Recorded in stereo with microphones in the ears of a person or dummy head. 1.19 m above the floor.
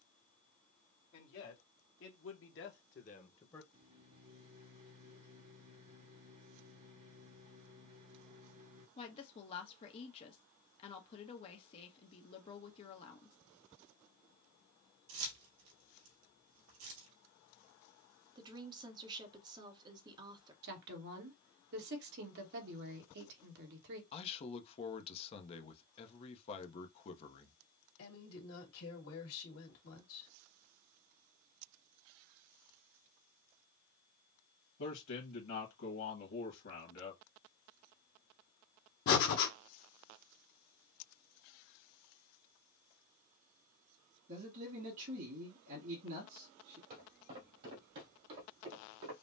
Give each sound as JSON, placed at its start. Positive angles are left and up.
{"t": 1.1, "sound": "a man speaking", "side_deg": 60, "distance_m": 2.0}
{"t": 3.7, "sound": "a microwave", "side_deg": -50, "distance_m": 1.8}
{"t": 9.0, "sound": "a woman speaking", "side_deg": 25, "distance_m": 0.7}
{"t": 15.1, "sound": "keys jangling", "side_deg": -80, "distance_m": 2.5}
{"t": 18.4, "sound": "a woman speaking", "side_deg": -30, "distance_m": 0.9}
{"t": 20.6, "sound": "a woman speaking", "side_deg": -65, "distance_m": 1.4}
{"t": 24.1, "sound": "a man speaking", "side_deg": 25, "distance_m": 0.6}
{"t": 28.0, "sound": "a woman speaking", "side_deg": 65, "distance_m": 2.0}
{"t": 34.8, "sound": "a man speaking", "side_deg": 75, "distance_m": 1.4}
{"t": 39.1, "sound": "breathing", "side_deg": 60, "distance_m": 1.0}
{"t": 44.3, "sound": "a man speaking", "side_deg": -55, "distance_m": 2.0}
{"t": 46.9, "sound": "footsteps", "side_deg": -55, "distance_m": 1.8}